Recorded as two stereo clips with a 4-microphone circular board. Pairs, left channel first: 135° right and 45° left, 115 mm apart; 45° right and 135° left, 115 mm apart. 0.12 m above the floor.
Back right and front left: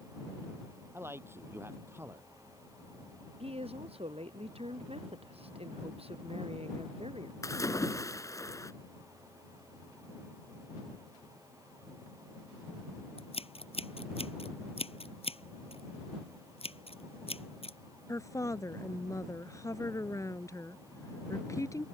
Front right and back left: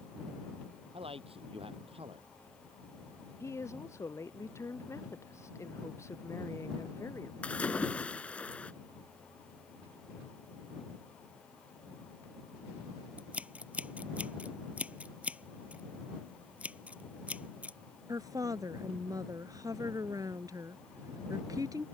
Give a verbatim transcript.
I like you. You have color. He is also lately turned Methodist in hopes of marrying a very... Her father and mother hovered around her, repeating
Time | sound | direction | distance
0.9 | a man speaking | 110° left | ?
3.4 | a woman speaking | 20° left | ?
7.4 | a splash | 115° right | ?
13.2 | scissors | 150° right | ?
18.1 | a woman speaking | 175° left | ?